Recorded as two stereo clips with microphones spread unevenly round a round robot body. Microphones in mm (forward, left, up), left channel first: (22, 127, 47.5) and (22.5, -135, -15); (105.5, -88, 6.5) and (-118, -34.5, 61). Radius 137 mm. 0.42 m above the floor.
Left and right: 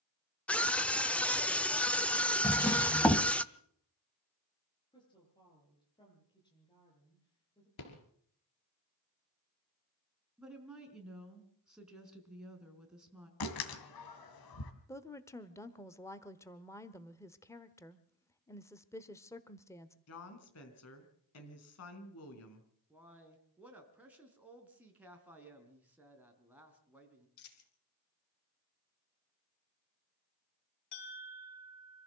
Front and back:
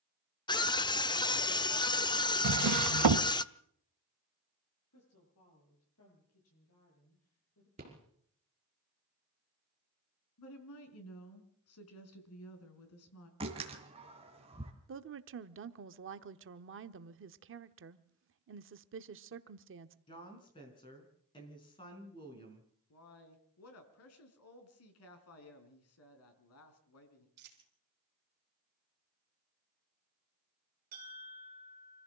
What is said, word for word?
Crystal followed from the kitchen garden with "But it might, you know," suggested the other with a smile. Though the return of Duncan was likely to remind them of his character, and the suspicious circumstance John Spencer and his son William. "Why, what a precious old sea calf I am," he said, at last wiping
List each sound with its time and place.
0.5 s a scream: 15° right, 0.9 m
2.4 s a drawer: 175° left, 0.8 m
4.9 s a woman speaking: 15° left, 10 m
7.8 s a rattle: 100° left, 5.5 m
10.4 s a woman speaking: 5° right, 4.5 m
13.4 s a door slam: 95° left, 2.5 m
14.9 s a woman speaking: straight behind, 1.0 m
20.1 s a woman speaking: 55° left, 4 m
22.9 s a man speaking: 10° right, 4 m
27.4 s a dropped coin: 130° left, 3 m
30.9 s a bell: 110° left, 3.5 m